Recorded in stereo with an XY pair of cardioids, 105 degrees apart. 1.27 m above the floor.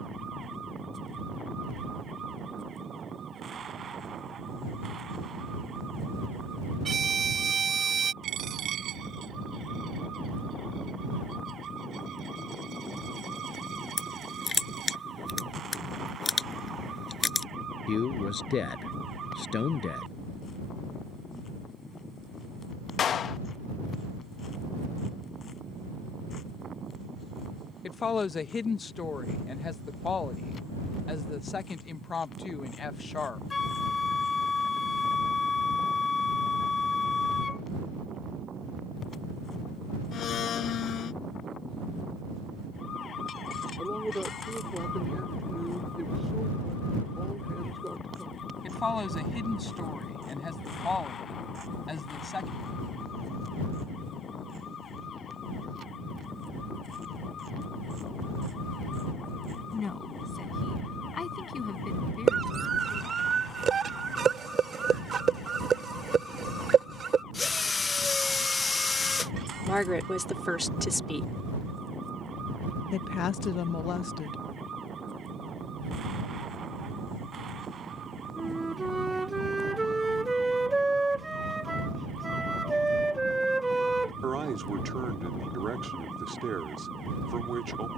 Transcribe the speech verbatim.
Hugh was dead, stone dead. It follows a hidden story and has the quality as the second impromptu in F sharp. Along with about two o'clock in the afternoon, it was so all hands got to come. It follows a hidden story and has the quality as the second. No, said he. I think you have been very disappointed. Margaret was the first to speak. They passed it unmolested. Her eyes were turned in the direction of the stairs, from which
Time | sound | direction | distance
6.8 | a violin | 50° right | ?
8.2 | a dropped coin | 70° right | ?
14.0 | crushing | 30° left | ?
17.9 | a man speaking | 50° left | ?
23.0 | a clap | 55° left | ?
27.8 | a woman speaking | 35° left | ?
33.5 | a flute | 30° left | ?
40.1 | a blender | 60° left | ?
43.8 | a man speaking | 5° right | ?
48.6 | a woman speaking | 25° left | ?
59.7 | a woman speaking | 40° left | ?
62.3 | a scream | 45° right | ?
67.3 | a drill | 25° left | ?
69.7 | a woman speaking | 5° left | ?
72.9 | a woman speaking | 60° left | ?
78.4 | a flute | 15° right | ?
84.2 | a man speaking | 45° right | ?